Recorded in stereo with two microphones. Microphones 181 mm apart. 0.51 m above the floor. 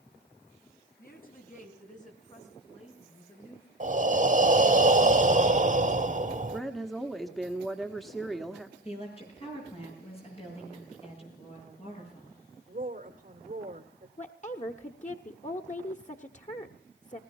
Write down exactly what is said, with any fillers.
Near to the gate that is at present blazing is a new... Bread has always been whatever cereal ha- The electric power plant was a building at the edge of Royal Waterfall. Roar upon roar. Whatever could give the old lady such a turn, said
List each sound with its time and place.
1.0 s a woman speaking: 55° left (ahead or behind), 5.5 m; by 3.7 s 30° left (ahead or behind), 6.5 m
3.8 s breathing: 45° right (ahead or behind), 1.6 m
6.5 s a woman speaking: centre (ahead or behind), 1.2 m
8.8 s a woman speaking: 30° left (ahead or behind), 10 m
12.7 s a woman speaking: 50° right (ahead or behind), 1.4 m
14.2 s a woman speaking: 45° left (ahead or behind), 0.9 m